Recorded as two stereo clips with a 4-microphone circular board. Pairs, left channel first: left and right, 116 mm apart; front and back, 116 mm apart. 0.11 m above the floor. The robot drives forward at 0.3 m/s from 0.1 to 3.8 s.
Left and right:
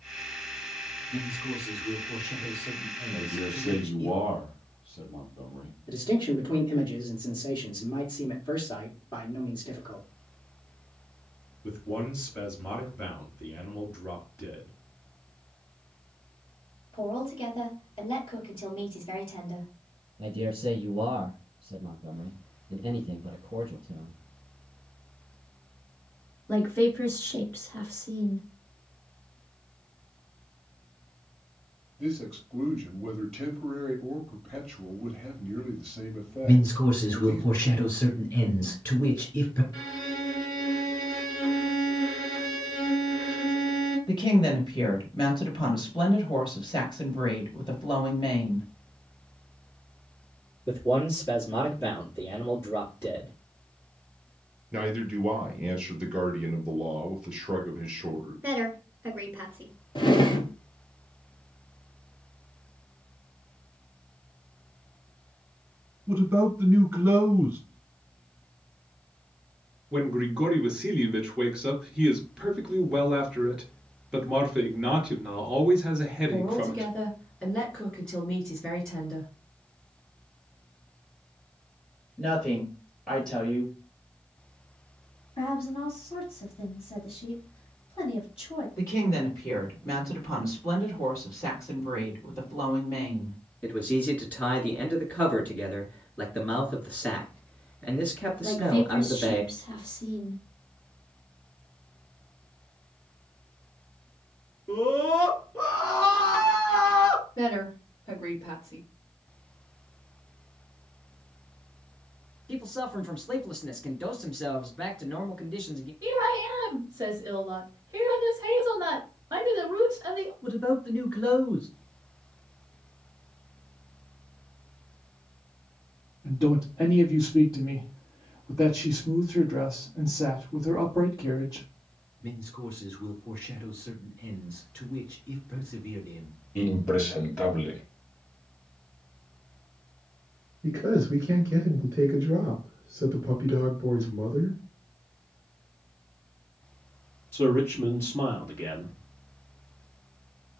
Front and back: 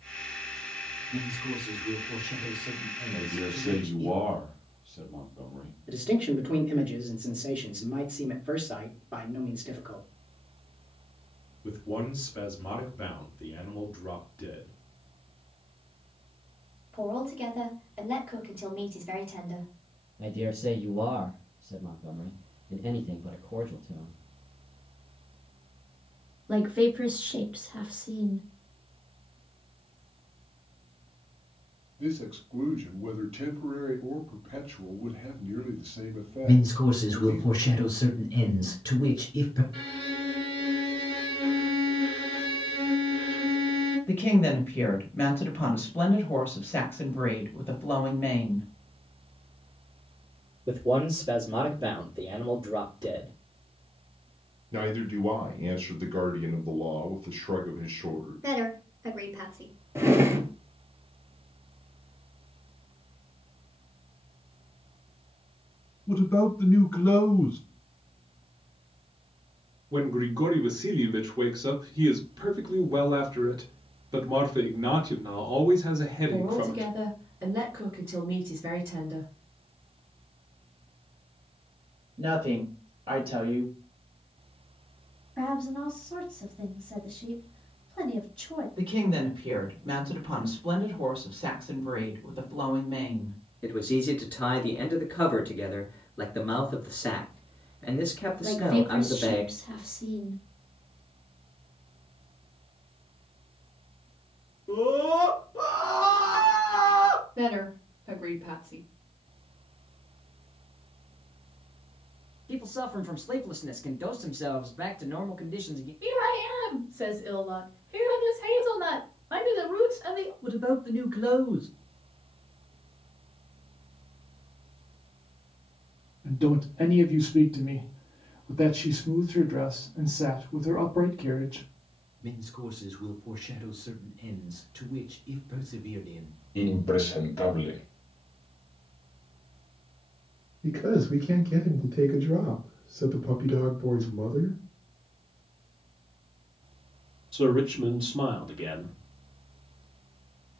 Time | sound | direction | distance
1.1 | a man speaking | 135° left | 2 m
3.1 | a man speaking | 85° left | 2 m
5.9 | a man speaking | 110° left | 2 m
11.6 | a man speaking | 55° left | 1.8 m
16.9 | a woman speaking | 110° left | 2.5 m
20.2 | a man speaking | 120° right | 1.6 m
26.5 | a woman speaking | 120° left | 1.1 m
32.0 | a man speaking | 175° left | 2 m
36.4 | a man speaking | 35° left | 1.9 m
39.7 | a violin | 140° left | 3 m
44.1 | a woman speaking | 65° left | 1.8 m
50.7 | a man speaking | 150° left | 2.5 m
54.7 | a man speaking | 170° right | 1.7 m
58.4 | a woman speaking | 145° right | 1.2 m
60.0 | a drawer | 120° left | 0.6 m
66.1 | a man speaking | 45° right | 1.1 m
69.9 | a man speaking | 170° right | 1.3 m
76.2 | a woman speaking | 160° left | 1.7 m
82.2 | a woman speaking | 175° left | 2 m
85.4 | a woman speaking | 90° left | 2 m
88.8 | a woman speaking | 150° left | 3 m
93.6 | a man speaking | 40° left | 1.7 m
98.4 | a woman speaking | 100° left | 1.9 m
104.7 | a scream | 40° left | 1.8 m
107.4 | a woman speaking | 135° left | 2.5 m
112.5 | a man speaking | 160° left | 1.2 m
116.0 | a woman speaking | 125° right | 1.4 m
120.4 | a man speaking | 140° left | 1.1 m
126.2 | a man speaking | 145° left | 2.5 m
132.2 | a man speaking | 160° left | 1.8 m
136.6 | a man speaking | 40° left | 1.4 m
140.6 | a man speaking | 140° right | 1.6 m
147.3 | a man speaking | 155° left | 2 m